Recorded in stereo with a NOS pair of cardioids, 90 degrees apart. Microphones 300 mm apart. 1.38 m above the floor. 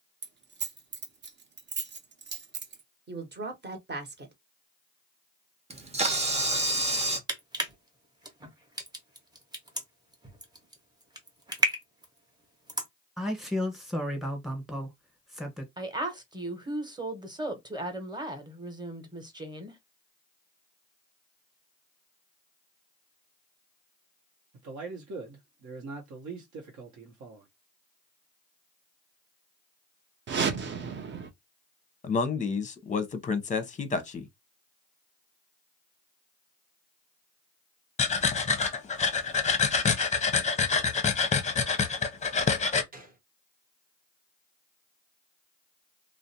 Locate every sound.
0.2 s keys jangling: 40° right, 0.8 m
3.1 s a woman speaking: 35° right, 1.0 m
5.7 s a camera shutter: 20° right, 0.7 m
7.3 s crushing: 15° right, 0.8 m
13.2 s a man speaking: straight ahead, 1.1 m
15.8 s a woman speaking: 15° right, 1.0 m
24.5 s a man speaking: 65° right, 0.9 m
30.3 s a whoosh: 40° right, 0.5 m
32.0 s a man speaking: 25° left, 0.6 m
38.0 s breathing: 25° left, 0.6 m
42.9 s a gunshot: 30° right, 0.9 m